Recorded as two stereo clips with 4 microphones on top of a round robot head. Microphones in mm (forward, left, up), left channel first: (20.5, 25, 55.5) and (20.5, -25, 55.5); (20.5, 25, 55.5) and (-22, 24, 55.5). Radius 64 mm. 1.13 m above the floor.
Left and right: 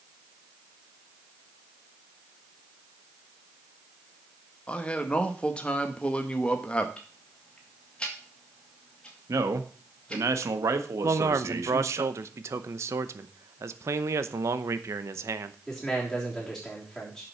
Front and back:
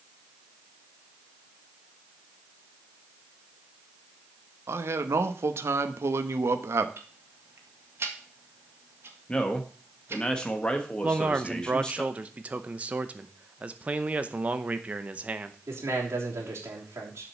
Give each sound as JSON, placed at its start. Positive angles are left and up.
{"t": 4.7, "sound": "a man speaking", "azimuth_deg": 160, "distance_m": 1.2}
{"t": 7.0, "sound": "ticking", "azimuth_deg": 165, "distance_m": 2.5}
{"t": 9.3, "sound": "a man speaking", "azimuth_deg": -70, "distance_m": 1.4}
{"t": 11.0, "sound": "a man speaking", "azimuth_deg": -115, "distance_m": 0.8}
{"t": 15.7, "sound": "a man speaking", "azimuth_deg": 180, "distance_m": 3.5}